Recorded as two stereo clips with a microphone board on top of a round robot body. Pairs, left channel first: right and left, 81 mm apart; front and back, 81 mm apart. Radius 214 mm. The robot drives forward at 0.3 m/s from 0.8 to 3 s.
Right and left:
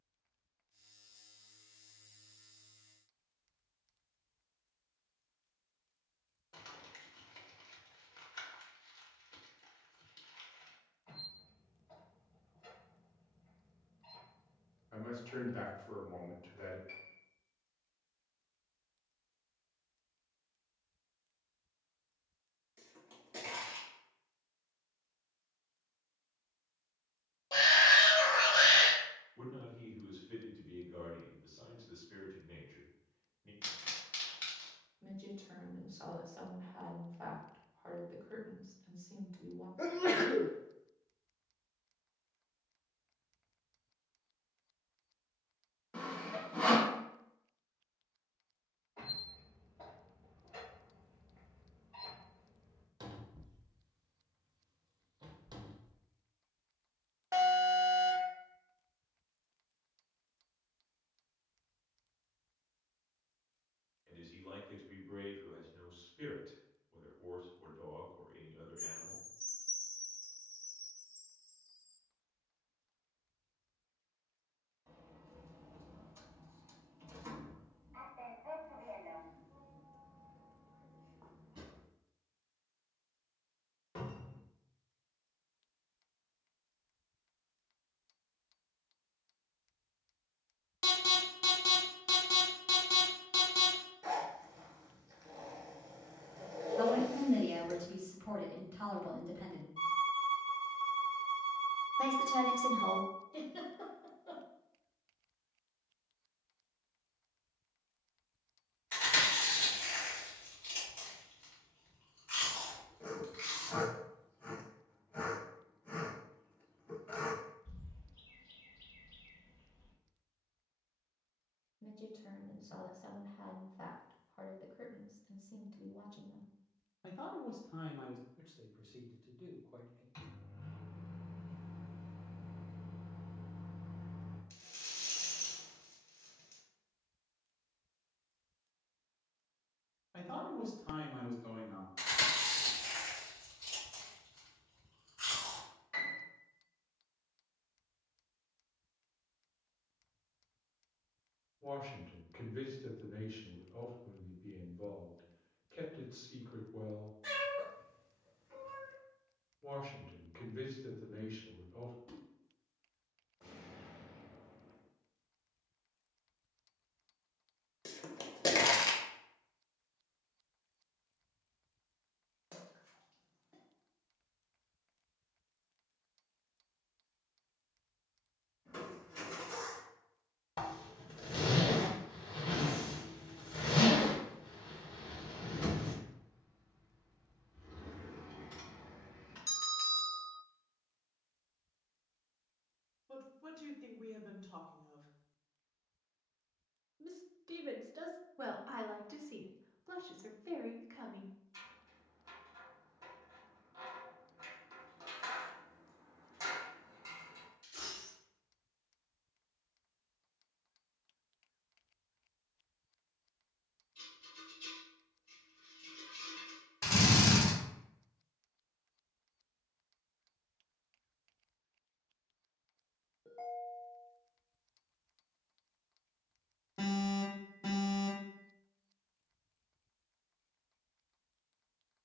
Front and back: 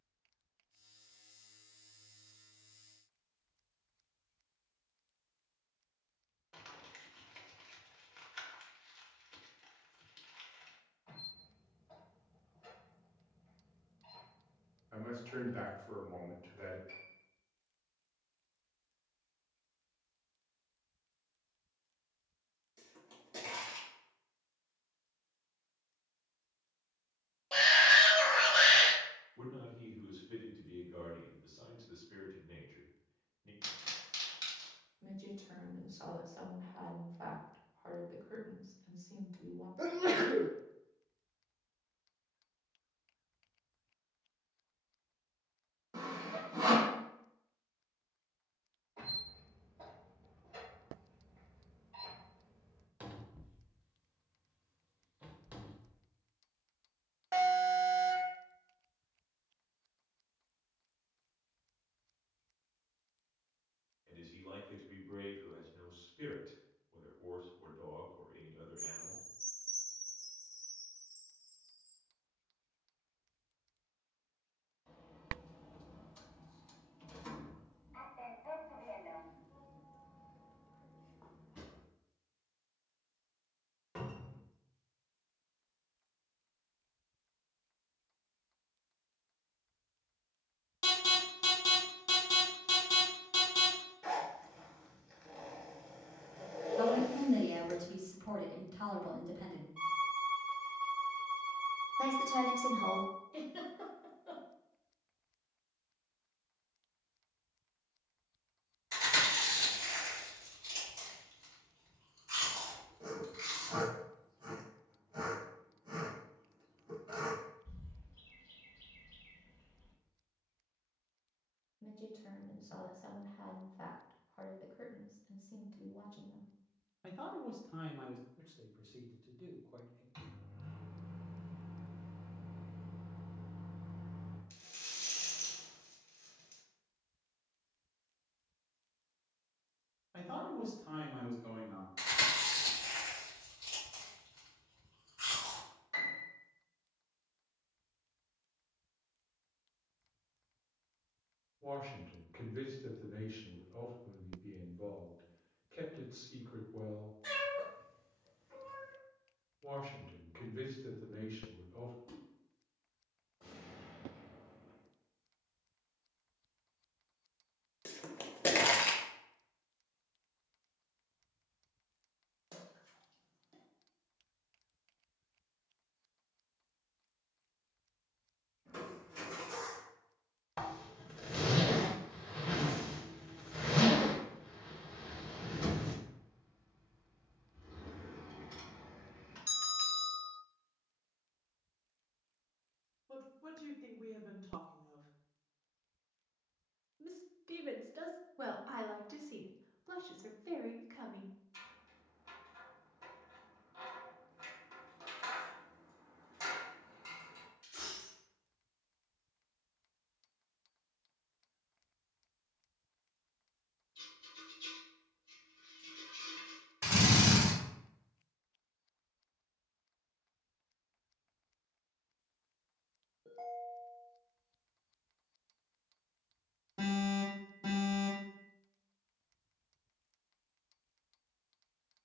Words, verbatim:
I must turn back for a moment to that. Would not he who is fitted to be a guardian, besides the spirit of nature, need... Midget turned and saw that someone had, in fact, parted the curtains and seemed to be watching. And is he likely to be brave who has no spirit, whether horse or dog or any other animal? The wife and Lydia were to be supported in tolerable independence. Place the turnips in whole. Midget turned and saw that someone had, in fact, parted the curtains and seemed to be watching them. I thought it was time I was... Which they proceeded to do, quite... I thought it was time I was going on. Washington, convinced that the nation would ultimately be involved, kept its secret well. Washington, convinced that the nation would ultimately... But what do you think we have been talking of? Miss Stevens does... Well, I like to see it. Blushes are very becoming.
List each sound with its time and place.
6.5 s crumpling: 95° right, 0.9 m
11.1 s a squeak: 65° right, 1.0 m
14.9 s a man speaking: 125° right, 1.5 m
16.9 s a piano: 155° right, 1.4 m
22.8 s a pop: 155° left, 1.4 m
27.5 s a shout: 80° right, 0.9 m
29.4 s a man speaking: 175° left, 1.5 m
33.6 s a pop: 155° right, 1.2 m
35.0 s a woman speaking: 150° left, 1.3 m
39.8 s a sneeze: 145° right, 0.7 m
45.9 s sawing: 165° right, 0.8 m
49.0 s a squeak: 155° right, 1.6 m
53.0 s a cupboard door: 110° left, 0.5 m
57.3 s an alarm: 135° left, 0.9 m
64.1 s a man speaking: 175° left, 1.9 m
68.8 s a chime: 120° right, 1.0 m
74.9 s a sliding door: 70° left, 0.8 m
81.5 s a drawer: 100° left, 0.8 m
84.0 s a cupboard door: 95° right, 0.7 m
90.8 s an alarm: 45° right, 0.6 m
94.0 s a zipper: 90° left, 1.3 m
96.8 s a woman speaking: 155° left, 1.3 m
99.8 s a violin: 105° right, 1.0 m
102.0 s a woman speaking: 165° left, 1.3 m
103.3 s a giggle: 110° right, 1.1 m
108.9 s chewing: 155° right, 1.6 m
113.0 s sawing: 160° right, 0.8 m
117.7 s a bird: 55° right, 1.0 m
121.8 s a woman speaking: 60° right, 0.7 m
127.0 s a man speaking: 100° right, 0.5 m
128.4 s a man speaking: 175° right, 1.3 m
130.2 s a microwave: 135° right, 0.7 m
134.5 s a rattle: 55° right, 1.4 m
140.1 s a man speaking: 130° right, 1.4 m
142.0 s chewing: 135° right, 1.5 m
145.9 s a piano: 155° right, 1.7 m
151.6 s a man speaking: 140° right, 1.6 m
157.2 s a cat meowing: 175° left, 1.2 m
159.6 s a man speaking: 135° right, 1.4 m
162.1 s a splash: 165° right, 1.9 m
163.4 s an explosion: 170° left, 0.7 m
167.8 s a pop: 60° right, 0.6 m
172.5 s a splash: 160° left, 0.7 m
178.7 s crushing: 140° right, 2.0 m
180.6 s a zipper: 80° right, 0.5 m
185.6 s a drawer: 150° right, 1.6 m
189.5 s a bell: 130° right, 0.9 m
193.1 s a woman speaking: 170° left, 1.3 m
197.0 s a woman speaking: 125° left, 0.6 m
198.4 s a woman speaking: 135° left, 0.7 m
201.5 s scissors: 135° left, 0.6 m
207.6 s a dropped coin: 105° left, 0.6 m
213.9 s a rattle: 165° right, 1.9 m
216.8 s a drill: 130° right, 1.7 m
223.2 s a ringtone: 155° right, 0.5 m
226.8 s an alarm: 140° right, 0.9 m